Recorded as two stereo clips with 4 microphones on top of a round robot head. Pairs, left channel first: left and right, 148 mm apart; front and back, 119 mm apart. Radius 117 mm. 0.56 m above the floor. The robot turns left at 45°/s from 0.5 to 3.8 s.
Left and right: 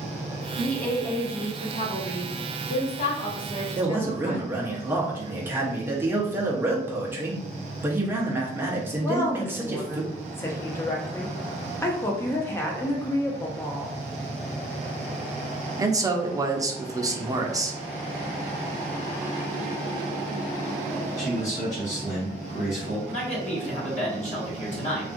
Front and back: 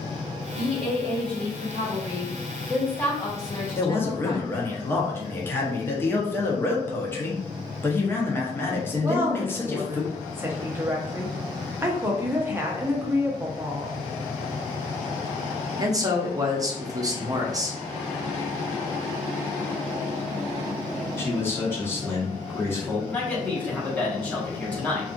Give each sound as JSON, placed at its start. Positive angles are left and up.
{"t": 0.6, "sound": "a woman speaking", "azimuth_deg": 180, "distance_m": 1.5}
{"t": 3.8, "sound": "a man speaking", "azimuth_deg": -35, "distance_m": 0.8}
{"t": 9.0, "sound": "a woman speaking", "azimuth_deg": 135, "distance_m": 0.6}
{"t": 15.8, "sound": "a man speaking", "azimuth_deg": -145, "distance_m": 0.7}
{"t": 21.2, "sound": "a man speaking", "azimuth_deg": 65, "distance_m": 2.0}
{"t": 23.1, "sound": "a man speaking", "azimuth_deg": 70, "distance_m": 1.8}